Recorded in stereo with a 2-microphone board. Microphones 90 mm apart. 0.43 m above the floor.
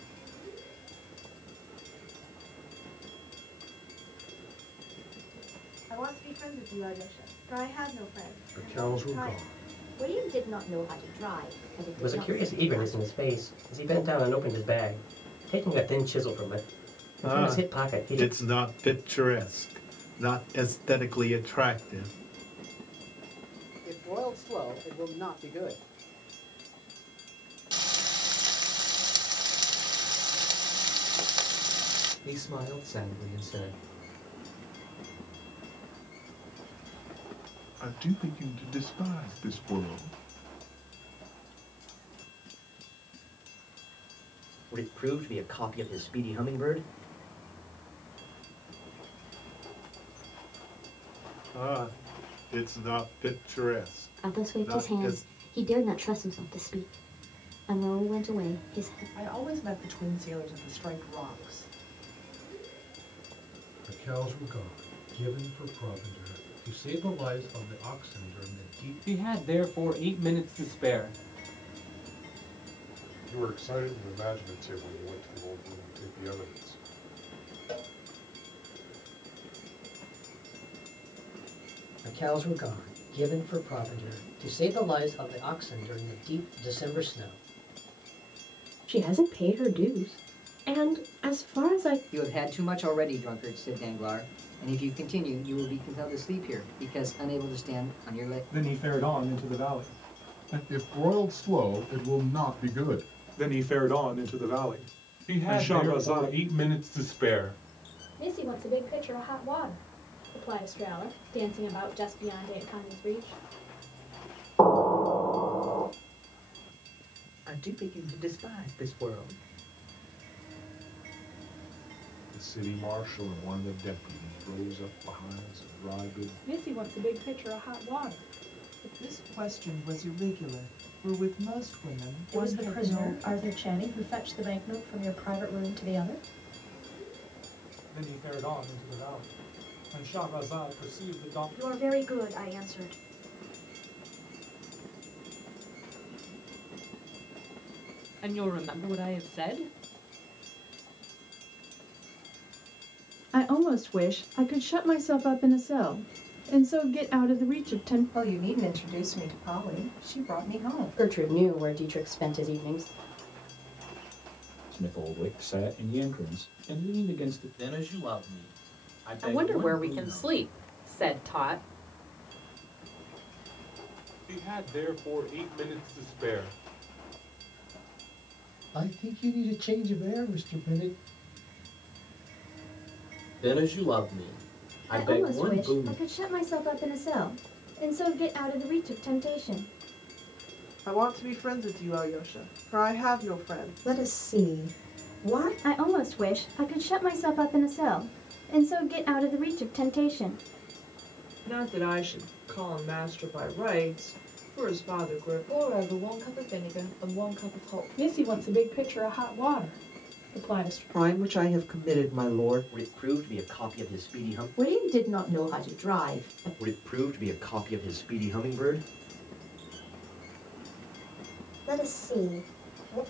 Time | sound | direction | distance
5.9 | a woman speaking | 25° left (ahead or behind) | 1.7 m
8.6 | a man speaking | 30° left (ahead or behind) | 1.6 m
10.0 | a woman speaking | 10° right (ahead or behind) | 1.2 m
12.0 | a man speaking | 40° left (ahead or behind) | 2.0 m
17.2 | a man speaking | 20° left (ahead or behind) | 0.9 m
23.9 | a man speaking | 30° left (ahead or behind) | 1.0 m
27.7 | frying | 55° right (ahead or behind) | 0.5 m
32.2 | a man speaking | 40° left (ahead or behind) | 2.0 m
37.8 | a man speaking | 15° left (ahead or behind) | 0.8 m
44.7 | a man speaking | 20° left (ahead or behind) | 1.1 m
51.5 | a man speaking | 25° left (ahead or behind) | 0.8 m
54.2 | a woman speaking | 15° right (ahead or behind) | 1.1 m
59.1 | a woman speaking | 10° right (ahead or behind) | 1.5 m
63.9 | a man speaking | 20° right (ahead or behind) | 1.4 m
69.1 | a man speaking | 15° left (ahead or behind) | 0.9 m
73.3 | a man speaking | 40° left (ahead or behind) | 2 m
77.7 | a cowbell | 85° left | 1.6 m
82.0 | a man speaking | 65° left (ahead or behind) | 1.8 m
88.9 | a woman speaking | 10° right (ahead or behind) | 0.9 m
92.1 | a man speaking | 5° left (ahead or behind) | 0.9 m
98.5 | a man speaking | 35° left (ahead or behind) | 1.5 m
100.7 | a man speaking | 35° right (ahead or behind) | 1.0 m
103.4 | a man speaking | 5° left (ahead or behind) | 0.8 m
105.3 | a man speaking | 30° left (ahead or behind) | 1.2 m
108.2 | a woman speaking | 45° left (ahead or behind) | 1.9 m
114.6 | an explosion | 50° left (ahead or behind) | 1.4 m
117.5 | a man speaking | 20° right (ahead or behind) | 1.1 m
122.3 | a man speaking | 50° left (ahead or behind) | 1.7 m
126.5 | a woman speaking | 15° right (ahead or behind) | 1.0 m
129.0 | a woman speaking | 25° right (ahead or behind) | 1.3 m
132.3 | a woman speaking | 5° left (ahead or behind) | 1.2 m
137.9 | a man speaking | 55° left (ahead or behind) | 2 m
141.6 | a woman speaking | 15° right (ahead or behind) | 1.4 m
148.2 | a woman speaking | 5° left (ahead or behind) | 0.8 m
153.3 | a woman speaking | centre (ahead or behind) | 1.0 m
158.1 | a woman speaking | 35° left (ahead or behind) | 1.8 m
161.0 | a woman speaking | 45° left (ahead or behind) | 1.4 m
164.7 | a man speaking | 40° left (ahead or behind) | 1.7 m
167.6 | a man speaking | 5° right (ahead or behind) | 1.2 m
169.2 | a woman speaking | 20° right (ahead or behind) | 1.0 m
174.3 | a man speaking | 20° right (ahead or behind) | 1.1 m
178.7 | a man speaking | 50° left (ahead or behind) | 2 m
183.4 | a man speaking | 60° left (ahead or behind) | 1.7 m
184.9 | a woman speaking | 45° left (ahead or behind) | 1.4 m
190.9 | a woman speaking | 30° left (ahead or behind) | 1.0 m
193.8 | a woman speaking | 45° left (ahead or behind) | 1.6 m
195.6 | a woman speaking | 25° left (ahead or behind) | 0.9 m
201.4 | a woman speaking | 10° right (ahead or behind) | 1.4 m
205.5 | a woman speaking | 35° left (ahead or behind) | 1.7 m
208.0 | a woman speaking | 50° left (ahead or behind) | 1.5 m
210.9 | a woman speaking | 5° right (ahead or behind) | 1.3 m
212.7 | a man speaking | 15° left (ahead or behind) | 1.0 m
214.6 | a woman speaking | 35° left (ahead or behind) | 1.3 m
216.6 | a man speaking | 5° left (ahead or behind) | 1.2 m
221.7 | a woman speaking | 40° left (ahead or behind) | 2.0 m